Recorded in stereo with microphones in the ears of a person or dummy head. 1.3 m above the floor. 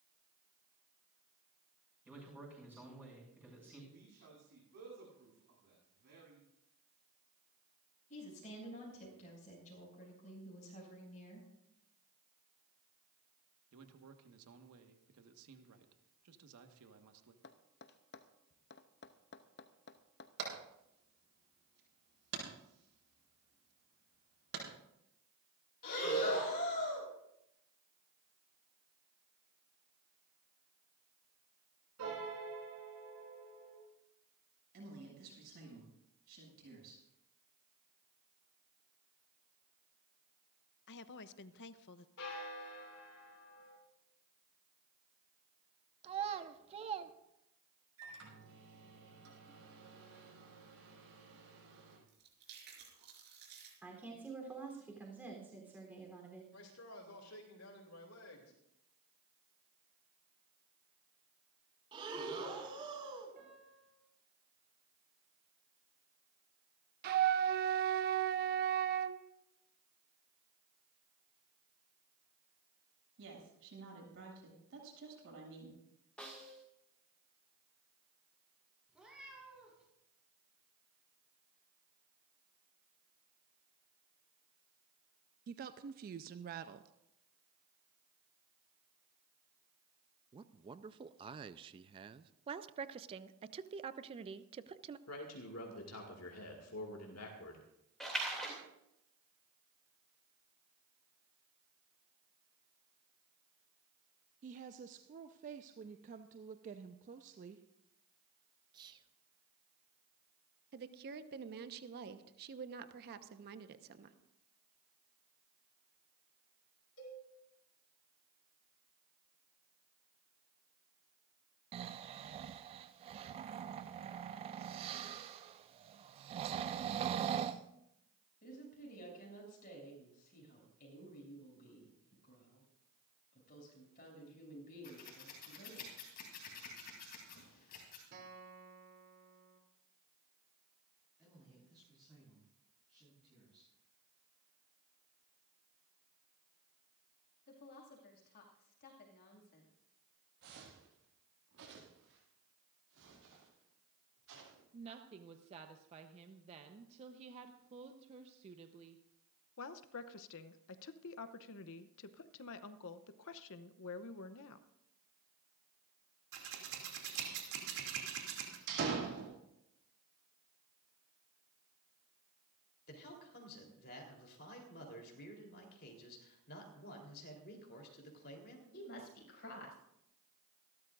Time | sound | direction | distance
2.0 | a man speaking | 10° right (ahead or behind) | 7 m
3.9 | a man speaking | 55° right (ahead or behind) | 9.5 m
8.1 | a woman speaking | 40° left (ahead or behind) | 7.5 m
13.7 | a man speaking | 75° right (ahead or behind) | 1.5 m
17.4 | tapping | 50° left (ahead or behind) | 0.7 m
20.4 | hammering | 55° right (ahead or behind) | 7.5 m
25.8 | breathing | 55° left (ahead or behind) | 4 m
32.0 | a piano | 80° right | 5.5 m
34.7 | a man speaking | 50° right (ahead or behind) | 7.5 m
40.9 | a woman speaking | 60° left (ahead or behind) | 0.7 m
42.2 | a bell | 70° left (ahead or behind) | 6 m
46.0 | a child speaking | 35° right (ahead or behind) | 1.1 m
48.0 | a microwave | 80° right | 7 m
52.1 | chewing | 55° right (ahead or behind) | 5.5 m
53.8 | a woman speaking | 10° right (ahead or behind) | 3.5 m
56.5 | a man speaking | 75° left (ahead or behind) | 3 m
61.9 | breathing | 25° right (ahead or behind) | 3 m
63.4 | a piano | 45° right (ahead or behind) | 9 m
67.0 | a flute | 50° right (ahead or behind) | 0.8 m
73.2 | a woman speaking | 65° right (ahead or behind) | 7.5 m
76.2 | a snare drum | 5° left (ahead or behind) | 1.9 m
78.9 | a cat meowing | centre (ahead or behind) | 5 m
85.5 | a woman speaking | 40° right (ahead or behind) | 0.6 m
90.3 | a man speaking | 20° right (ahead or behind) | 0.6 m
92.5 | a woman speaking | 30° right (ahead or behind) | 0.7 m
95.1 | a man speaking | 75° left (ahead or behind) | 2 m
98.0 | a splash | centre (ahead or behind) | 2.5 m
104.4 | a woman speaking | 35° right (ahead or behind) | 0.8 m
108.7 | whispering | 20° right (ahead or behind) | 1.2 m
110.7 | a woman speaking | 50° right (ahead or behind) | 1.1 m
117.0 | a cowbell | 70° left (ahead or behind) | 3 m
121.7 | snoring | 35° right (ahead or behind) | 0.8 m
128.4 | a woman speaking | 50° left (ahead or behind) | 7.5 m
134.8 | scissors | 45° left (ahead or behind) | 3 m
138.1 | a guitar | 55° right (ahead or behind) | 3 m
141.2 | a man speaking | 5° left (ahead or behind) | 9 m
147.5 | a woman speaking | 50° left (ahead or behind) | 2.5 m
150.4 | footsteps | 60° right (ahead or behind) | 4.5 m
154.7 | a woman speaking | 35° right (ahead or behind) | 1.0 m
159.6 | a woman speaking | 75° left (ahead or behind) | 0.8 m
166.3 | scissors | 65° right (ahead or behind) | 2.5 m
168.7 | a door slam | 55° right (ahead or behind) | 2.5 m
172.9 | a man speaking | 55° left (ahead or behind) | 3.5 m
178.7 | a woman speaking | 60° left (ahead or behind) | 6.5 m